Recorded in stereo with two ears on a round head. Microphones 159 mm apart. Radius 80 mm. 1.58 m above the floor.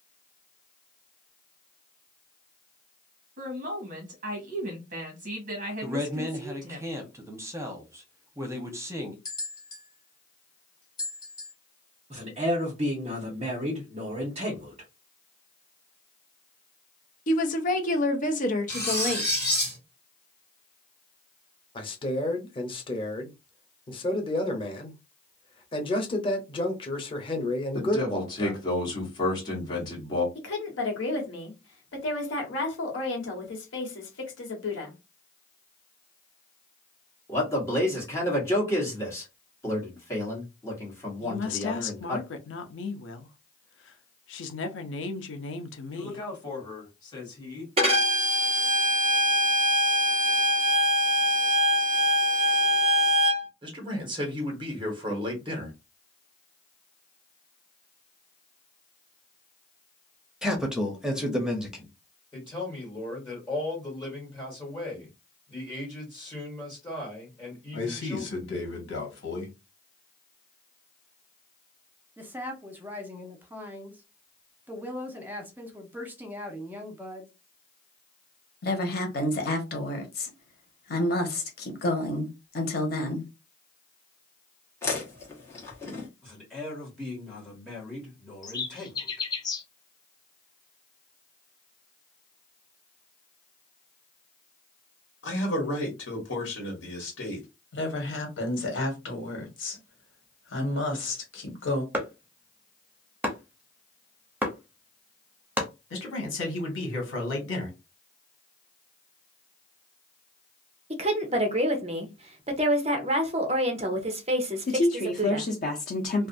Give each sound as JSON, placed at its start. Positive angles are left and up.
{"t": 3.4, "sound": "a woman speaking", "side_deg": -50, "distance_m": 1.3}
{"t": 5.8, "sound": "a man speaking", "side_deg": -15, "distance_m": 0.7}
{"t": 9.2, "sound": "a bell", "side_deg": 25, "distance_m": 1.3}
{"t": 12.1, "sound": "a man speaking", "side_deg": -35, "distance_m": 0.9}
{"t": 17.3, "sound": "a woman speaking", "side_deg": 45, "distance_m": 0.7}
{"t": 18.7, "sound": "cutlery clinking", "side_deg": 20, "distance_m": 1.9}
{"t": 21.8, "sound": "a man speaking", "side_deg": 30, "distance_m": 0.7}
{"t": 27.7, "sound": "a man speaking", "side_deg": 25, "distance_m": 1.3}
{"t": 30.4, "sound": "a woman speaking", "side_deg": 75, "distance_m": 1.3}
{"t": 37.3, "sound": "a man speaking", "side_deg": 15, "distance_m": 1.3}
{"t": 41.2, "sound": "a woman speaking", "side_deg": 75, "distance_m": 0.6}
{"t": 45.9, "sound": "a man speaking", "side_deg": 25, "distance_m": 1.6}
{"t": 47.8, "sound": "a violin", "side_deg": -35, "distance_m": 1.3}
{"t": 53.6, "sound": "a man speaking", "side_deg": -25, "distance_m": 1.1}
{"t": 60.4, "sound": "a man speaking", "side_deg": -5, "distance_m": 0.5}
{"t": 62.3, "sound": "a man speaking", "side_deg": 20, "distance_m": 1.6}
{"t": 67.7, "sound": "a man speaking", "side_deg": 75, "distance_m": 1.6}
{"t": 72.2, "sound": "a woman speaking", "side_deg": -10, "distance_m": 0.7}
{"t": 78.6, "sound": "a woman speaking", "side_deg": 60, "distance_m": 1.0}
{"t": 84.8, "sound": "chewing", "side_deg": 15, "distance_m": 1.1}
{"t": 86.2, "sound": "a man speaking", "side_deg": 5, "distance_m": 1.4}
{"t": 88.4, "sound": "a bird", "side_deg": 25, "distance_m": 0.6}
{"t": 95.2, "sound": "a man speaking", "side_deg": 75, "distance_m": 1.3}
{"t": 97.7, "sound": "a woman speaking", "side_deg": 75, "distance_m": 1.5}
{"t": 101.9, "sound": "chopping", "side_deg": -10, "distance_m": 0.5}
{"t": 105.9, "sound": "a man speaking", "side_deg": 80, "distance_m": 1.6}
{"t": 110.9, "sound": "a woman speaking", "side_deg": -35, "distance_m": 0.7}
{"t": 114.7, "sound": "a woman speaking", "side_deg": 50, "distance_m": 0.5}